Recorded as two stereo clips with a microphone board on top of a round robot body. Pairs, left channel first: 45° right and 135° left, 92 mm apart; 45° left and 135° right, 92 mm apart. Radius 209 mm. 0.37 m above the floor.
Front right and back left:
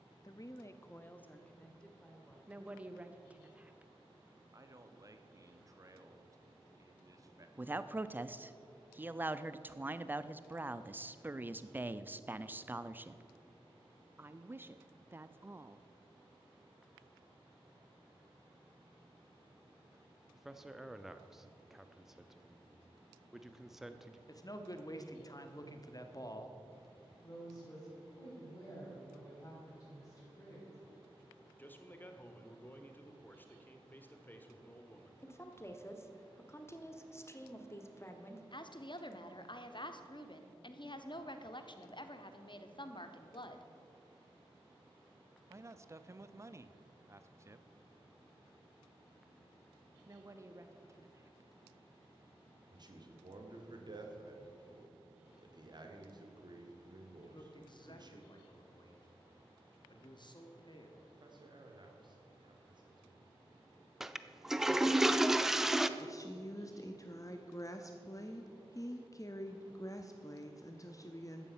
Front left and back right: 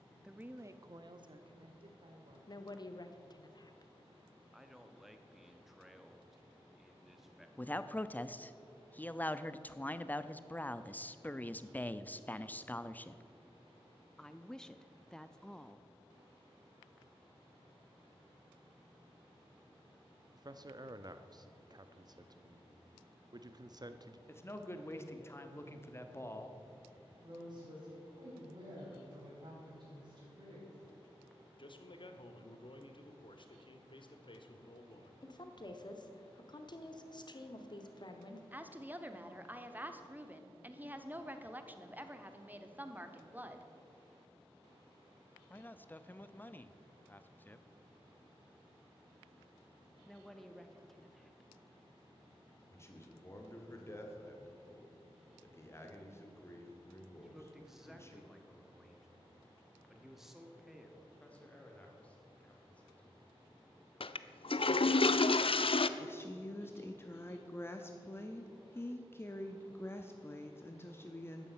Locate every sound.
0.2 s a woman speaking: 55° right, 0.9 m; by 2.4 s 130° right, 2 m
2.5 s a woman speaking: 65° left, 1.1 m
4.5 s a man speaking: 140° left, 1.6 m
7.6 s a man speaking: 95° left, 0.8 m
14.2 s a woman speaking: 120° left, 0.8 m
20.4 s a man speaking: 140° right, 0.9 m
24.3 s a man speaking: 10° right, 1.5 m
27.2 s a woman speaking: 105° right, 4.5 m
31.6 s a man speaking: 25° left, 1.7 m
35.2 s a woman speaking: 15° left, 1.6 m
38.5 s a woman speaking: 65° right, 1.3 m
45.5 s a man speaking: 105° left, 0.9 m
50.1 s a woman speaking: 130° left, 1.2 m
52.7 s a man speaking: 105° left, 2.5 m
57.2 s a man speaking: 50° right, 2 m
61.1 s a man speaking: 120° left, 2.5 m
64.0 s a toilet flushing: 50° left, 0.7 m
66.0 s a woman speaking: 10° right, 1.1 m